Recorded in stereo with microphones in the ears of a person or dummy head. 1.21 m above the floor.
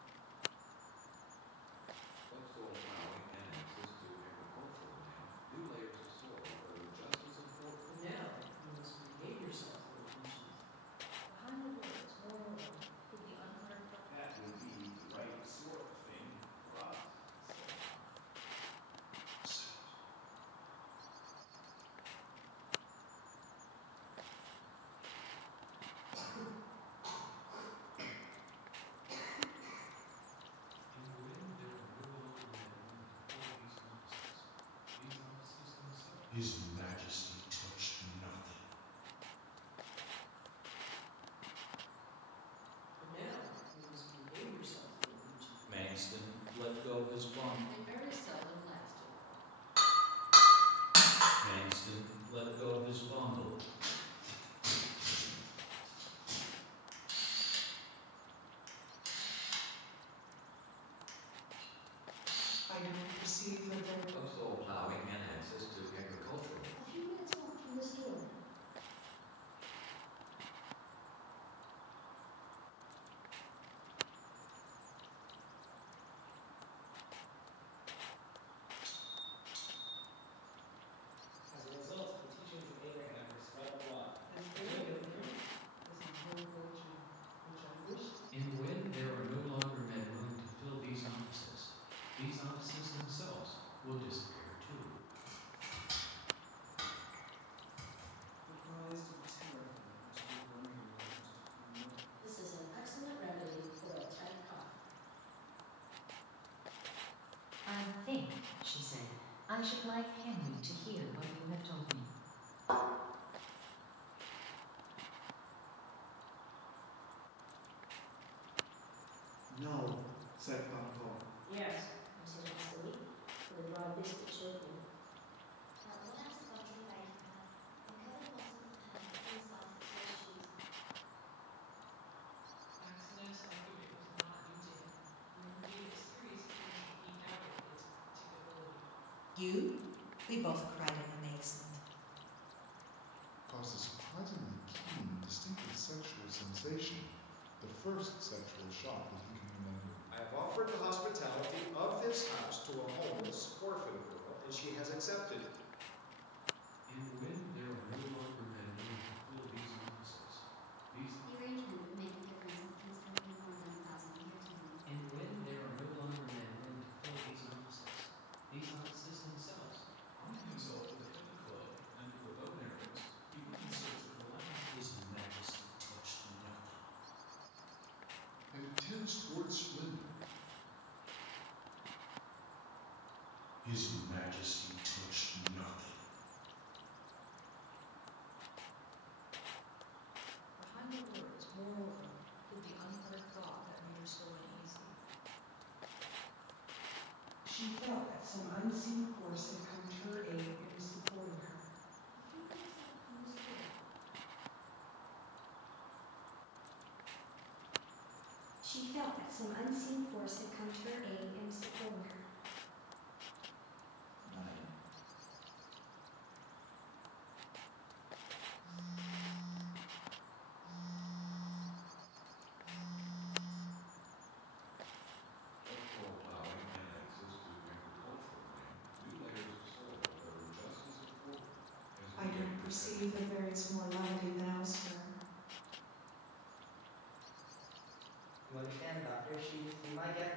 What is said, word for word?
Topsoil plowing and access to agricultural land, new layers of soil are just as important. Now you must behave yourself, little Peaches. Behind the woods, more wood with the unheard duck. That would be the right sort of thing for us. So far. In Berlin, there are more local men to fill these offices. These offices themselves. His Majesty touched nothing. But now you must behave yourself, little Peaches. Mangston let go his bunk. They very seldom last too long. Mangston let go his bundle. I don't perceive that there... Topsoil plowing and access to agricultural. A few minutes walk from this door. As a result, the teachings of Abraham were spread abroad. This very appearance is a home country, which I wished. In Berlin, there are no longer men willing to fill these offices. These offices themselves will disappear too. The cries do terrify me. I do wonder what was to come next. This is an excellent remedy for a tight coffin. I think, she said, I should like Henry to hear what you have told me. No, said Papa. Yes, Monsieur Rasconi, with a dry biscuit chirping. At last, Country Weiterpath, the covered bottle and a full slice of Swiss cheese. Maximus' argument was not new to him. When he gave a serious hearing, he doubted its practicability. You? We both cried in amazement. Caused a surprisingly keen, distinctive sexual sensation. The first sexual shock that he can remember. I have offered the hospitality of this house to a homeless orphan girl, and she has accepted. In Berlin, there are no longer men willing to fill these offices. These the arrangement would make the difference of considerably more than a thousand a year to him. In Berlin, there are no longer men willing to fill these offices. These offices themselves. Arming himself with a heavy club and with a bow and arrows, he went in search of the lad. His Majesty touched nothing. And it tends towards splendor. His Majesty touched nothing. Behind the words, moreover, hid the unuttered thought that made her so uneasy. She felt that some unseen force had come to her aid and was supporting her. A few minutes' walk from this door. She felt that some unseen force had come to her aid and was supporting her. Nine. Topsoil plowing and access to agricultural land, new layers of soil that are just as important as I don't perceive that there is more levity than elsewhere. To understand Doctor Sheets, we might get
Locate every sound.
2.3 s a man speaking: 15° left (ahead or behind), 1.2 m
7.9 s a woman speaking: 60° right (ahead or behind), 0.9 m
11.3 s a woman speaking: 10° left (ahead or behind), 0.5 m
14.1 s a man speaking: 45° left (ahead or behind), 1.0 m
19.4 s a man speaking: 10° left (ahead or behind), 1.4 m
26.1 s throat clearing: 40° right (ahead or behind), 0.6 m
30.9 s a man speaking: 15° right (ahead or behind), 1.1 m
36.3 s a man speaking: 40° right (ahead or behind), 1.4 m
43.0 s a woman speaking: centre (ahead or behind), 1.3 m
45.7 s a man speaking: 20° right (ahead or behind), 0.6 m
47.7 s a woman speaking: 50° right (ahead or behind), 0.7 m
49.8 s breaking glass: 35° right (ahead or behind), 0.6 m
51.4 s a man speaking: 75° right (ahead or behind), 1.8 m
53.6 s scissors: 55° right (ahead or behind), 1.7 m
56.9 s a camera shutter: 75° right (ahead or behind), 0.6 m
62.7 s a woman speaking: 35° left (ahead or behind), 0.7 m
64.1 s a man speaking: 55° left (ahead or behind), 1.0 m
66.8 s a woman speaking: 25° right (ahead or behind), 1.2 m
78.8 s a squeak: 5° right (ahead or behind), 0.7 m
81.5 s a man speaking: 5° left (ahead or behind), 1.4 m
84.3 s a woman speaking: 5° left (ahead or behind), 1.4 m
88.3 s a man speaking: 5° left (ahead or behind), 0.8 m
95.2 s chopping: 20° right (ahead or behind), 1.2 m
98.5 s a man speaking: 75° left (ahead or behind), 1.0 m
102.2 s a woman speaking: 80° right, 1.8 m
107.7 s a woman speaking: 10° right (ahead or behind), 0.5 m
112.7 s a thud: 25° right (ahead or behind), 0.7 m
119.5 s a man speaking: 30° right (ahead or behind), 1.2 m
121.5 s a woman speaking: 35° right (ahead or behind), 1.4 m
125.8 s a woman speaking: 20° right (ahead or behind), 0.8 m
132.8 s a woman speaking: 30° right (ahead or behind), 1.1 m
139.4 s a woman speaking: 50° left (ahead or behind), 0.6 m
143.5 s a man speaking: 35° left (ahead or behind), 0.5 m
150.1 s a man speaking: 50° left (ahead or behind), 0.6 m
156.9 s a man speaking: 25° right (ahead or behind), 0.9 m
161.2 s a woman speaking: 65° left (ahead or behind), 0.8 m
164.9 s a man speaking: 35° left (ahead or behind), 0.8 m
170.2 s a man speaking: 10° left (ahead or behind), 1.8 m
174.7 s a man speaking: 30° right (ahead or behind), 0.5 m
178.5 s a man speaking: 10° right (ahead or behind), 0.8 m
183.6 s a man speaking: 75° right (ahead or behind), 1.7 m
190.6 s a woman speaking: 70° left (ahead or behind), 0.5 m
197.4 s a woman speaking: 20° right (ahead or behind), 1.3 m
202.2 s a woman speaking: 80° right, 0.6 m
208.6 s a woman speaking: 45° right (ahead or behind), 1.7 m
214.2 s a man speaking: 65° right (ahead or behind), 1.0 m
218.6 s a phone buzzing: 35° right (ahead or behind), 0.5 m
225.7 s a man speaking: 20° left (ahead or behind), 1.2 m
232.2 s a woman speaking: 70° right (ahead or behind), 1.5 m
238.5 s a man speaking: 15° right (ahead or behind), 1.3 m